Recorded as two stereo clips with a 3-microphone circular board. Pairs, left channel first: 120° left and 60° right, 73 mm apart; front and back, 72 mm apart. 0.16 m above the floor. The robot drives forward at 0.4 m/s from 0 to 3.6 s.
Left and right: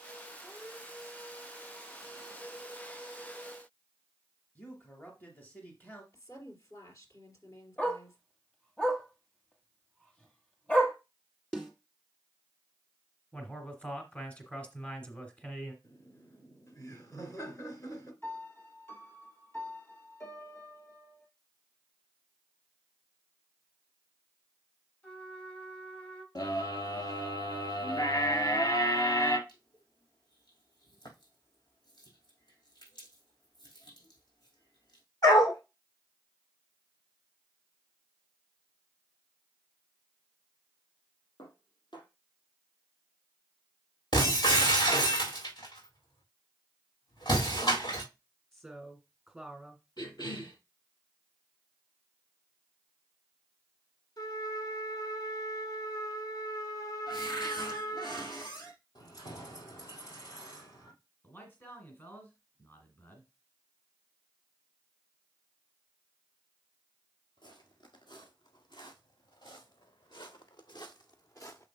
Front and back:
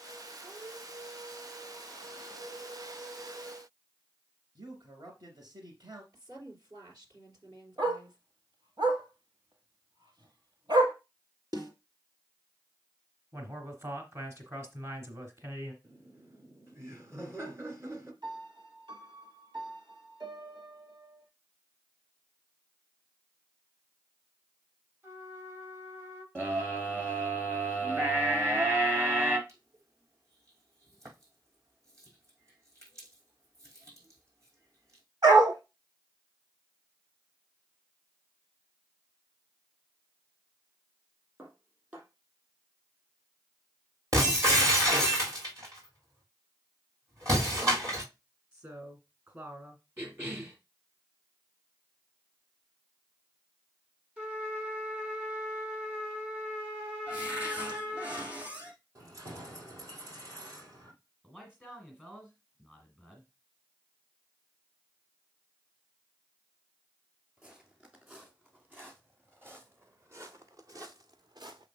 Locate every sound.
4.5 s a man speaking: straight behind, 2.5 m
6.1 s a woman speaking: 155° left, 3.5 m
7.8 s a dog barking: 165° right, 1.8 m
11.5 s a snare drum: 160° right, 2.5 m
13.3 s a man speaking: straight behind, 1.7 m
15.8 s laughter: 140° left, 2.5 m
18.2 s a piano: 175° left, 1.4 m
25.0 s a trumpet: 175° left, 1.8 m
26.4 s a scream: 120° left, 2 m
29.5 s crushing: 130° left, 4.5 m
35.2 s a dog barking: 145° left, 2.5 m
41.4 s dishes clattering: 115° left, 3.5 m
44.1 s breaking glass: 135° left, 4 m
48.5 s a woman speaking: 155° right, 1.8 m
50.0 s a cough: 120° left, 4.5 m
54.2 s a trumpet: 110° left, 1.9 m
57.1 s a cupboard door: 115° left, 5 m
59.0 s keys jangling: 140° left, 3.5 m
61.2 s a man speaking: 110° left, 1.9 m
67.4 s footsteps: 110° left, 3 m; by 71.7 s 170° left, 0.9 m